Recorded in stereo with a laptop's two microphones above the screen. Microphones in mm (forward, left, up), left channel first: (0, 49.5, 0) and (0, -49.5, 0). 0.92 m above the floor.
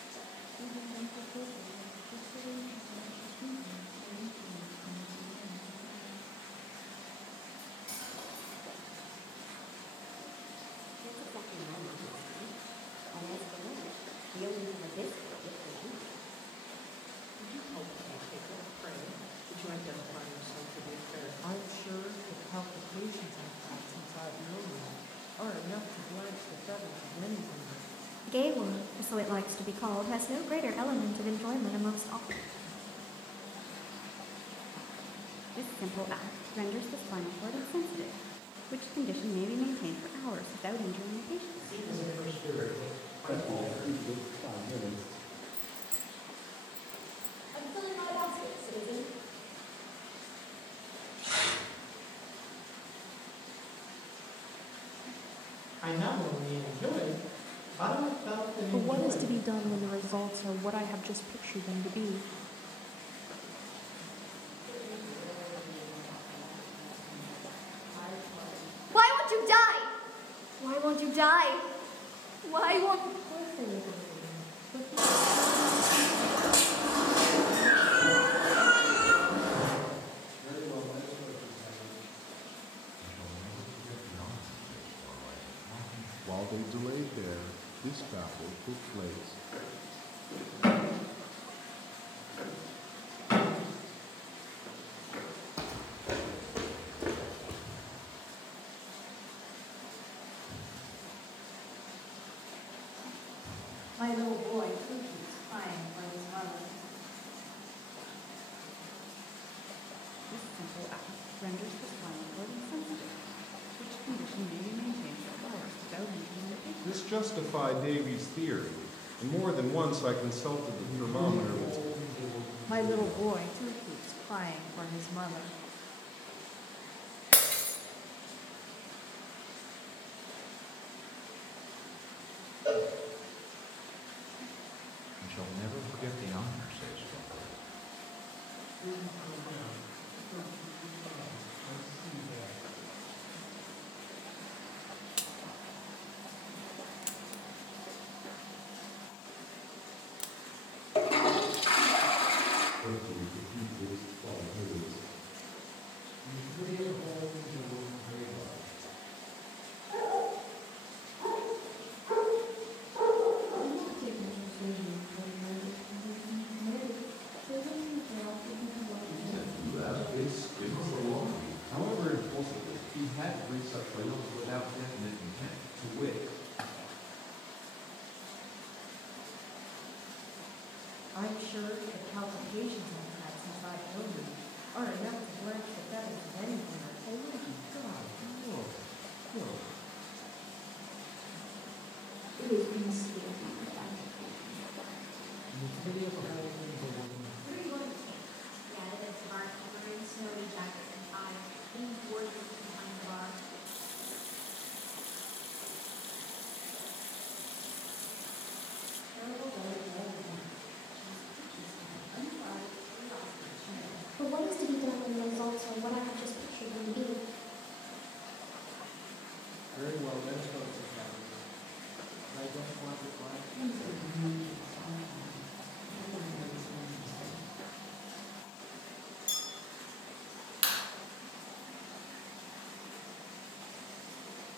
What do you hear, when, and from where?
0.6 s a woman speaking: 65° left (ahead or behind), 1.6 m
7.6 s cutlery clinking: 75° left (ahead or behind), 2.5 m
11.0 s a woman speaking: 25° right (ahead or behind), 1.1 m
17.4 s a woman speaking: 15° left (ahead or behind), 1.5 m
21.4 s a woman speaking: 30° left (ahead or behind), 0.9 m
28.3 s a woman speaking: 15° right (ahead or behind), 0.6 m
32.3 s a squeak: 15° right (ahead or behind), 0.7 m
35.6 s a woman speaking: 15° left (ahead or behind), 0.6 m
41.6 s a man speaking: 10° left (ahead or behind), 2 m
43.3 s a man speaking: centre (ahead or behind), 1.4 m
45.5 s keys jangling: 25° right (ahead or behind), 0.5 m
47.5 s a woman speaking: 55° left (ahead or behind), 1.9 m
51.2 s tearing paper: 75° right (ahead or behind), 3 m
55.8 s a man speaking: 10° left (ahead or behind), 1.7 m
58.7 s a woman speaking: 25° right (ahead or behind), 0.6 m
64.5 s a woman speaking: 70° right (ahead or behind), 3 m
69.0 s a shout: 25° right (ahead or behind), 0.7 m
73.1 s a woman speaking: 30° right (ahead or behind), 0.8 m
75.0 s a baby crying: 50° right (ahead or behind), 1.9 m
80.4 s a man speaking: 60° left (ahead or behind), 1.8 m
83.0 s a man speaking: 25° left (ahead or behind), 1.7 m
86.2 s a man speaking: 55° right (ahead or behind), 0.5 m
89.5 s a drawer: 30° left (ahead or behind), 2.5 m
95.6 s footsteps: 30° right (ahead or behind), 1.3 m; by 97.5 s 20° right (ahead or behind), 2.5 m
97.6 s knocking: 5° left (ahead or behind), 3 m
104.0 s a woman speaking: 25° right (ahead or behind), 3 m
110.3 s a woman speaking: 5° left (ahead or behind), 0.7 m
116.8 s a man speaking: 5° right (ahead or behind), 1.1 m
120.8 s a man speaking: 70° left (ahead or behind), 2.5 m
122.7 s a woman speaking: 25° left (ahead or behind), 0.8 m
127.3 s breaking glass: 15° left (ahead or behind), 0.7 m
132.7 s a cowbell: 50° right (ahead or behind), 1.5 m
135.2 s a man speaking: 10° right (ahead or behind), 1.0 m
137.3 s knocking: 50° right (ahead or behind), 3 m
138.8 s a man speaking: 65° left (ahead or behind), 1.9 m
145.2 s a crack: 10° right (ahead or behind), 0.7 m
150.9 s a toilet flushing: 70° left (ahead or behind), 0.8 m
152.8 s a man speaking: 60° right (ahead or behind), 3 m
156.2 s a man speaking: 5° left (ahead or behind), 1.8 m
159.9 s a dog barking: 75° right (ahead or behind), 3 m
163.6 s a woman speaking: 60° right (ahead or behind), 1.5 m
169.1 s a man speaking: 60° right (ahead or behind), 2.5 m
171.7 s a man speaking: 65° right (ahead or behind), 1.8 m
176.4 s a splash: 10° left (ahead or behind), 1.3 m
181.2 s a woman speaking: 20° right (ahead or behind), 0.9 m
187.0 s a man speaking: 55° left (ahead or behind), 0.7 m
192.4 s a woman speaking: 35° right (ahead or behind), 2.5 m
195.5 s a man speaking: 50° left (ahead or behind), 0.8 m
197.4 s a woman speaking: 40° right (ahead or behind), 3 m
203.7 s a running tap: 80° left, 0.6 m
209.1 s a woman speaking: 80° right, 2.5 m
214.2 s a woman speaking: 50° left (ahead or behind), 1.3 m
219.8 s a man speaking: centre (ahead or behind), 0.7 m
223.5 s a woman speaking: centre (ahead or behind), 3 m
229.3 s a bell: 45° left (ahead or behind), 1.9 m
230.6 s a clap: 75° right (ahead or behind), 1.0 m